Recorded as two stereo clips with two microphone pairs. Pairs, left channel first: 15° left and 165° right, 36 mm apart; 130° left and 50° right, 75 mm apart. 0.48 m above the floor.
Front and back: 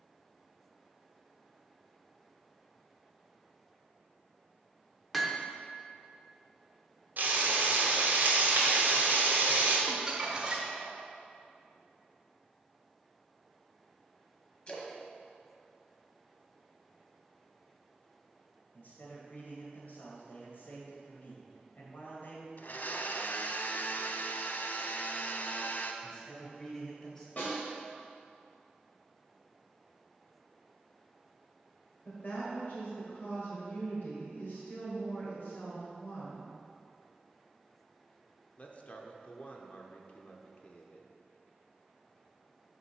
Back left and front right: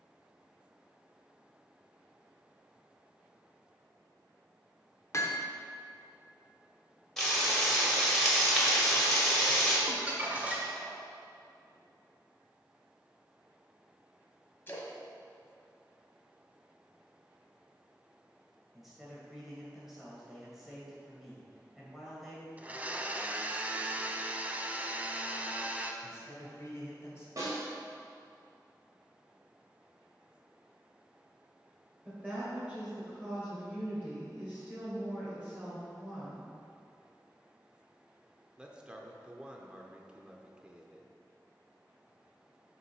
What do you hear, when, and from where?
5.1 s hammering: 100° left, 0.7 m
7.2 s frying: 145° right, 1.7 m
9.9 s crumpling: 110° right, 1.1 m
14.7 s a splash: 70° left, 1.3 m
18.7 s a man speaking: 35° left, 2 m
22.6 s a blender: 20° left, 0.6 m
26.0 s a man speaking: 85° left, 2.5 m
27.4 s a snare drum: 15° right, 2.5 m
32.0 s a woman speaking: 20° left, 2.0 m
38.6 s a man speaking: 20° left, 0.8 m